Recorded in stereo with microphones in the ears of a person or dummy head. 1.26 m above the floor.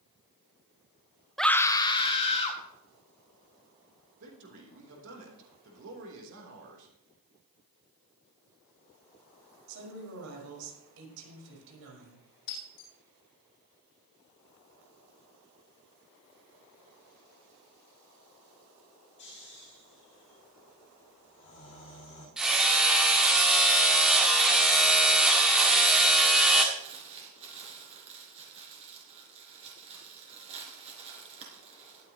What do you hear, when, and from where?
1.4 s a scream: centre (ahead or behind), 0.7 m; by 2.6 s 30° left (ahead or behind), 2 m
4.2 s a man speaking: 70° right (ahead or behind), 3.5 m
9.7 s a woman speaking: 75° right (ahead or behind), 5.5 m
12.5 s breaking glass: 70° left (ahead or behind), 5 m
19.2 s snoring: 35° left (ahead or behind), 8 m
22.4 s hammering: 5° right (ahead or behind), 1.6 m
26.8 s crumpling: 30° right (ahead or behind), 3 m